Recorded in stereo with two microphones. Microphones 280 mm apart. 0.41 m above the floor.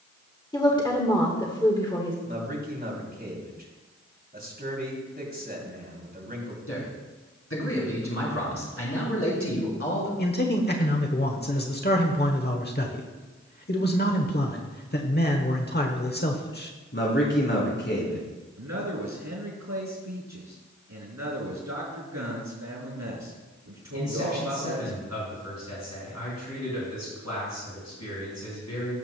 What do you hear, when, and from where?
0.5 s a woman speaking: 15° left (ahead or behind), 1.3 m
2.2 s a man speaking: 35° right (ahead or behind), 3 m
6.7 s a man speaking: 55° left (ahead or behind), 3.5 m
10.2 s a man speaking: 35° left (ahead or behind), 1.0 m
16.9 s a man speaking: 40° left (ahead or behind), 4 m
18.6 s a man speaking: 80° right, 4.5 m
23.9 s a man speaking: 70° left (ahead or behind), 4.5 m